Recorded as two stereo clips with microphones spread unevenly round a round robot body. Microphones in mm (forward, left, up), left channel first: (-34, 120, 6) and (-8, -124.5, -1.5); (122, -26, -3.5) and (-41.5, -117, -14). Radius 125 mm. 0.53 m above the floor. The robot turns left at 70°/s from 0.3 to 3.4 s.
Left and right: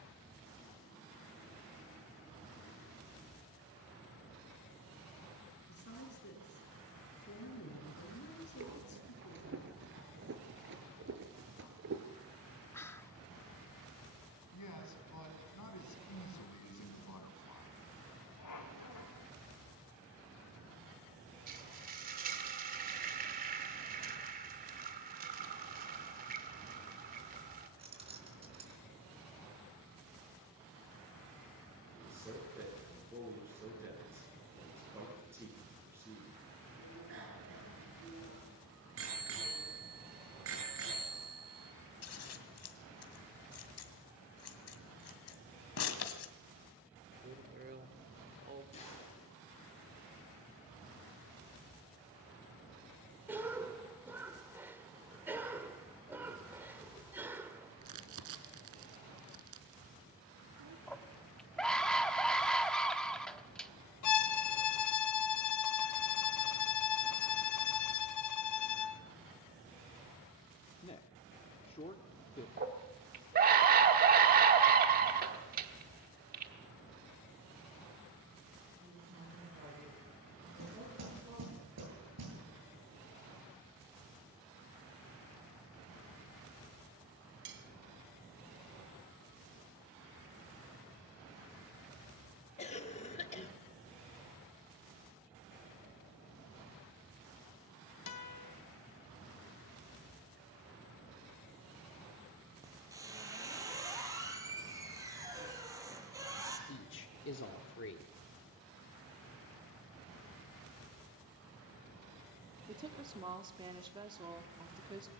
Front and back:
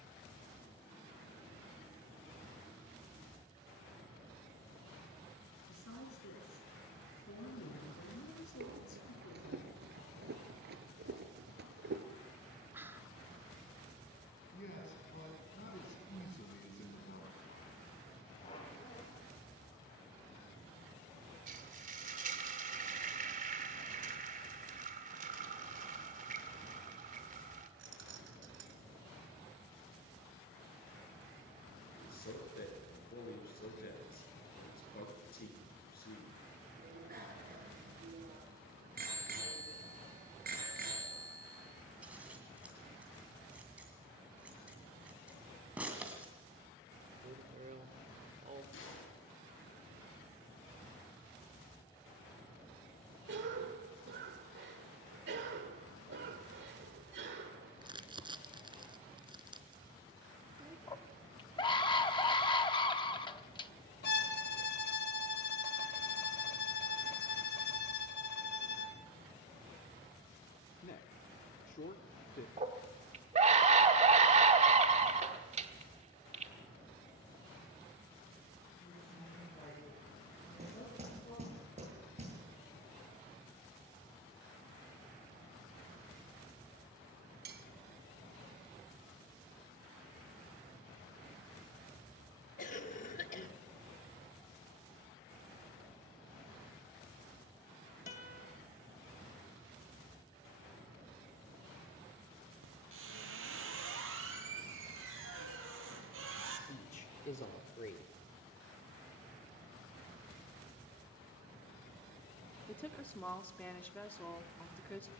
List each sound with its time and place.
5.7 s a woman speaking: 50° left, 5.5 m
8.6 s breathing: 125° right, 2 m
12.7 s whispering: 165° left, 0.6 m
14.5 s a man speaking: 80° left, 4.5 m
18.4 s a squeak: 95° left, 3.5 m
21.5 s frying: 125° right, 2 m
27.8 s keys jangling: 150° right, 4 m
31.9 s a man speaking: 5° right, 9.5 m
36.8 s a bicycle bell: 115° right, 6 m
42.0 s scissors: 125° left, 1.9 m
47.2 s a man speaking: 125° right, 1.7 m
48.7 s a gunshot: 35° left, 9 m
53.3 s a cough: 165° right, 1.4 m
57.8 s crumpling: 85° right, 1.5 m
60.9 s a scream: 10° left, 0.9 m
64.0 s a violin: 80° left, 1.0 m
70.8 s a man speaking: 40° left, 0.8 m
72.6 s a scream: 120° right, 1.2 m
78.8 s a woman speaking: 25° right, 8.5 m
80.6 s knocking: 100° right, 10 m
87.5 s cutlery clinking: 125° right, 2.5 m
92.6 s a cough: 45° left, 1.2 m
98.1 s a guitar: 90° left, 1.6 m
102.6 s a squeak: 160° right, 2.5 m
106.7 s a man speaking: 80° left, 1.1 m
112.7 s a woman speaking: 45° right, 1.2 m